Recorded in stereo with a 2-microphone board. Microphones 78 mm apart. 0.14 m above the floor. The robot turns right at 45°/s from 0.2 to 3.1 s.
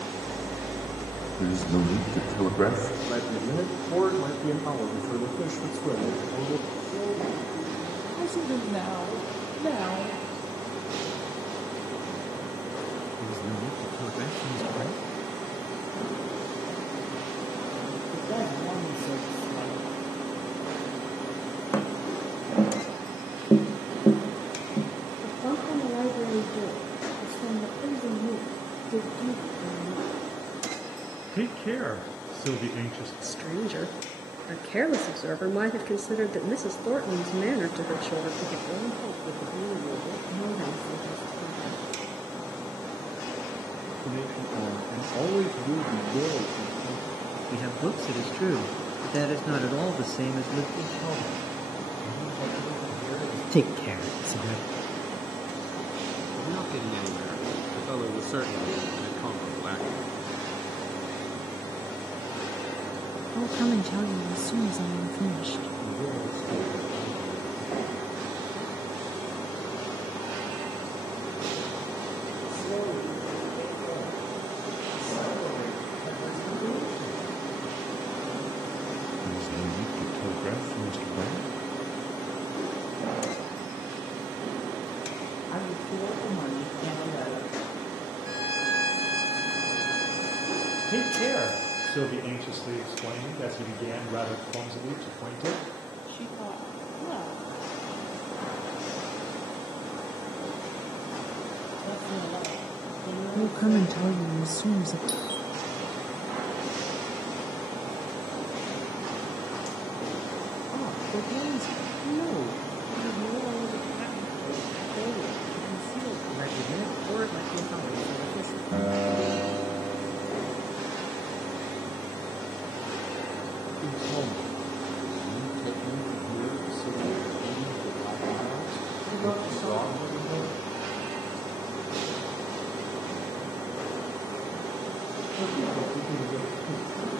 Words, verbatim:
There's no need to telegraph. Might be a minute, or it might be an hour before the fish would swim into the slowly. Isn't it now? Now? There's no need to telegraph from his brain. That's one such slide. The bump on the library door is from the crimson roof to deep in the night. Take care, Sylvie Anxious. Stranger. A careless observer might have considered that Missus Thornton's manner to her children took its own hope with the blue rule, more than Nation are and always will be loyal to the country. We have books, it is true, but that is not at all the same as lived in health. Take care, cigarette. We're not getting anywhere. The fellow was certainly an incomparable actor. I'll come and tell you as soon as I am finished. There's no need to telegraph for Mister Brown. I will fill the money and a letter. Take care, Sylvie anxiously explained as he began rather clumsily to point it. She thought, well, that's not all. I'll come and tell you as soon as it... Oh, the games. No. There is no longer a patent or forward to conceal the regimen, or it might be a holiday for the physical. Thank you.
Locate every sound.
1.4 s a man speaking: 80° left, 8 m; by 2.9 s 150° left, 8 m
3.0 s a man speaking: 20° left (ahead or behind), 6 m; by 6.6 s 15° left (ahead or behind), 6 m
6.7 s a woman speaking: 25° left (ahead or behind), 8 m
8.2 s a woman speaking: 5° left (ahead or behind), 5 m
13.2 s a man speaking: 20° left (ahead or behind), 1.0 m
18.1 s a man speaking: 25° left (ahead or behind), 4 m
21.7 s tapping: 30° left (ahead or behind), 2 m
25.2 s a woman speaking: 15° left (ahead or behind), 2.5 m
31.3 s a man speaking: 5° left (ahead or behind), 1.6 m
33.2 s a woman speaking: centre (ahead or behind), 2.5 m
38.4 s a woman speaking: 15° right (ahead or behind), 2.5 m
40.3 s a woman speaking: 30° left (ahead or behind), 1.9 m
44.0 s a man speaking: 25° right (ahead or behind), 1.8 m
47.5 s a man speaking: 5° left (ahead or behind), 1.3 m
50.8 s a man speaking: 45° left (ahead or behind), 7 m
53.5 s a man speaking: 15° left (ahead or behind), 1.1 m
56.4 s a man speaking: 20° right (ahead or behind), 1.5 m
63.4 s a woman speaking: 10° left (ahead or behind), 1.2 m
65.8 s a man speaking: 25° left (ahead or behind), 2 m
72.5 s a woman speaking: 55° left (ahead or behind), 10 m
79.2 s a man speaking: 5° left (ahead or behind), 2.5 m
85.5 s a woman speaking: 70° left (ahead or behind), 5 m
88.2 s a violin: 40° right (ahead or behind), 7.5 m
90.9 s a man speaking: 20° right (ahead or behind), 5 m
96.1 s a woman speaking: 20° left (ahead or behind), 4 m
101.8 s a man speaking: 65° left (ahead or behind), 3.5 m
103.3 s a woman speaking: 50° left (ahead or behind), 1.5 m
105.1 s a doorbell: 65° right (ahead or behind), 3.5 m
110.7 s a woman speaking: 40° left (ahead or behind), 2.5 m
112.9 s a woman speaking: 10° left (ahead or behind), 3 m
116.3 s a man speaking: 35° right (ahead or behind), 2.0 m
118.7 s a guitar: 70° right (ahead or behind), 8.5 m
123.8 s a man speaking: 60° left (ahead or behind), 4.5 m
129.0 s a woman speaking: 65° right (ahead or behind), 6.5 m
135.4 s a man speaking: 30° left (ahead or behind), 6 m